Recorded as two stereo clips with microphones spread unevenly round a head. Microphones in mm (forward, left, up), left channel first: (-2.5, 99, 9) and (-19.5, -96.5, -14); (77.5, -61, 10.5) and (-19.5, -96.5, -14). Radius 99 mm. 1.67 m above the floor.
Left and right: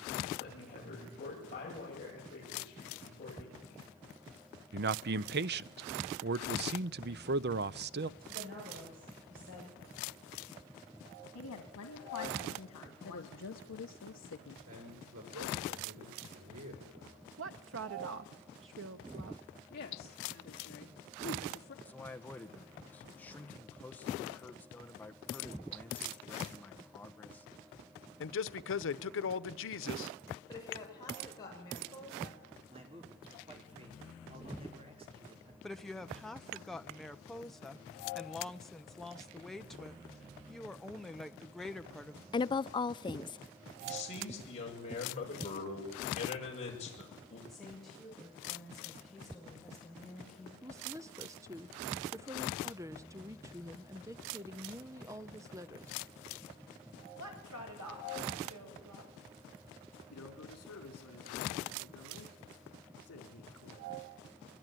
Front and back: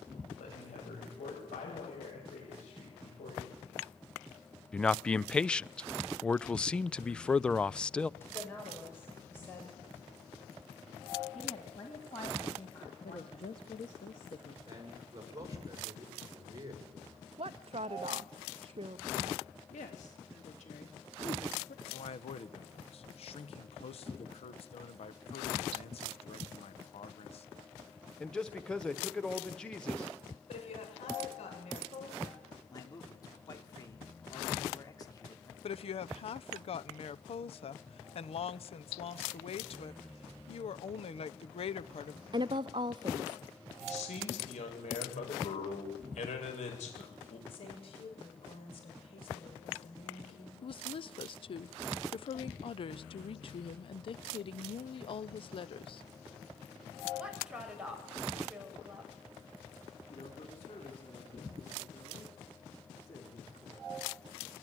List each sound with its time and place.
0.4 s a man speaking: 25° left, 9 m
4.7 s a man speaking: 55° right, 0.6 m
8.2 s a woman speaking: 45° right, 6 m
11.3 s a woman speaking: 80° left, 2.5 m
13.0 s a woman speaking: 65° left, 1.1 m
14.7 s a man speaking: 105° right, 7 m
17.4 s a woman speaking: 125° right, 0.8 m
19.7 s a woman speaking: 40° left, 4 m
21.9 s a man speaking: 5° left, 1.3 m
28.2 s a man speaking: 105° left, 1.0 m
30.5 s a woman speaking: 15° left, 7 m
32.7 s a man speaking: 30° right, 3.5 m
35.6 s a woman speaking: straight ahead, 0.9 m
42.3 s a woman speaking: 140° left, 0.5 m
43.8 s a man speaking: 25° left, 7 m
47.5 s a woman speaking: 5° right, 6 m
50.6 s a woman speaking: 20° right, 0.7 m
57.2 s a woman speaking: 75° right, 8.5 m
60.1 s a man speaking: 75° left, 4 m